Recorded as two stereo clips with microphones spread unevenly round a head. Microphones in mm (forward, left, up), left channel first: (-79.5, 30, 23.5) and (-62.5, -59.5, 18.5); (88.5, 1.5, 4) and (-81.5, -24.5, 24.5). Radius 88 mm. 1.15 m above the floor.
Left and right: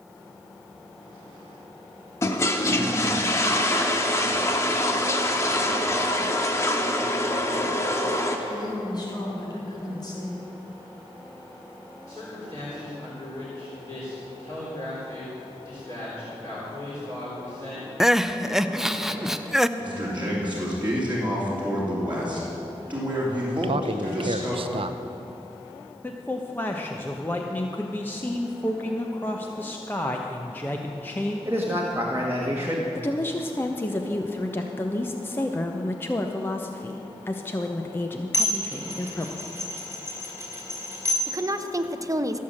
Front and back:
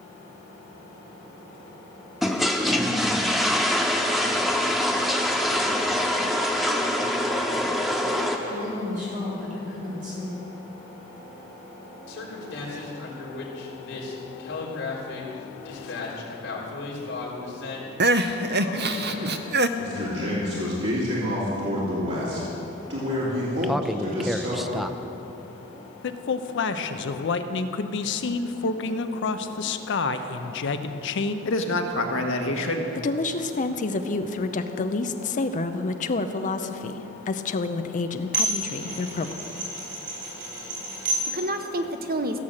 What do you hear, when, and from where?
2.2 s a toilet flushing: 110° left, 0.7 m
8.5 s a woman speaking: 140° left, 5 m
12.1 s a man speaking: 30° left, 3.5 m
18.0 s crying: 160° right, 0.6 m
19.8 s a man speaking: 150° right, 2.5 m
23.6 s a man speaking: 80° right, 0.6 m
26.0 s a man speaking: 25° left, 0.7 m
31.4 s a man speaking: straight ahead, 1.2 m
33.0 s a woman speaking: 35° left, 0.7 m
38.3 s dishes clattering: 145° right, 4.5 m
41.3 s a woman speaking: 135° right, 0.8 m